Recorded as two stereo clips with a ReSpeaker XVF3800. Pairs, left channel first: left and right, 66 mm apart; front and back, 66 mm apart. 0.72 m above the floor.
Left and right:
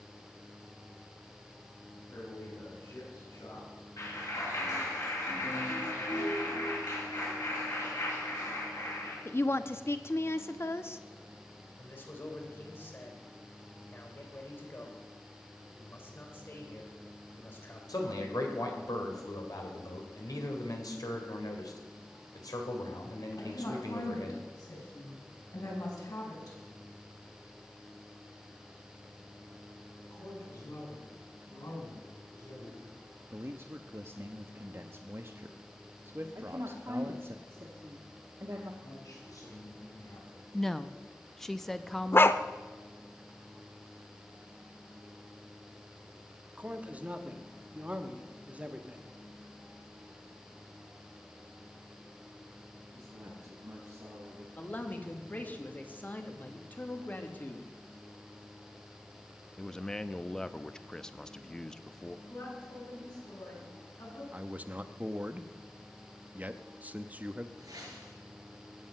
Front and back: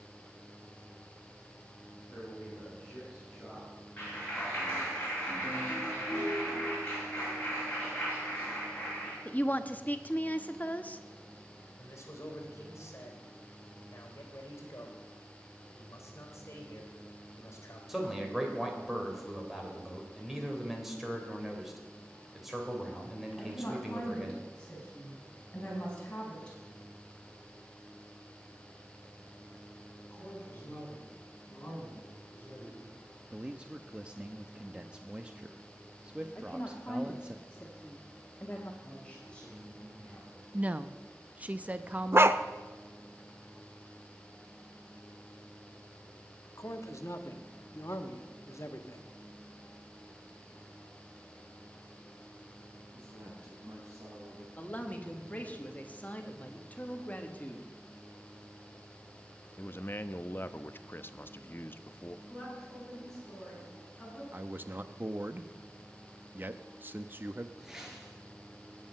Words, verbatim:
There will be a shift shot. You want to speak to me, I suppose? When this was over, the king said, now get ready to go. You must not stay here. You must travel. Suddenly, a great white bird flew up out of the boat, and neither of the men stirred nor noticed it. It circled round, and then came sweeping overhead. Said he, and I must have it. The leaves were glistening with condensed moisture. Swift drops fell and said he, and I must. No, she said calmly. Corinth is nothing. The army is everything. Allow me to embrace you as a sign of my eternal gratitude. It was a manual lever which Chris must have used before. I was not bored. Yet, since you have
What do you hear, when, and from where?
2.1 s a man speaking: 100° left, 9 m
4.0 s a clap: 70° left, 7.5 m
9.2 s a woman speaking: 55° left, 0.8 m
11.8 s a man speaking: 40° left, 3.5 m
17.9 s a man speaking: 95° left, 2.5 m
23.4 s a woman speaking: 70° left, 5.5 m
30.1 s a man speaking: 60° left, 8.5 m
33.3 s a man speaking: 115° right, 0.6 m
36.4 s a woman speaking: 65° right, 1.3 m
38.8 s a man speaking: 70° left, 4.5 m
40.5 s a woman speaking: 170° left, 0.5 m
42.1 s a dog barking: 135° left, 0.5 m
46.6 s a man speaking: 25° right, 1.2 m
52.9 s a man speaking: 150° right, 5 m
54.6 s a man speaking: 45° left, 1.3 m
59.6 s a man speaking: 15° left, 0.5 m
62.3 s a woman speaking: 80° left, 8.5 m
64.3 s a man speaking: 140° right, 0.6 m
67.6 s a whoosh: 100° right, 5.5 m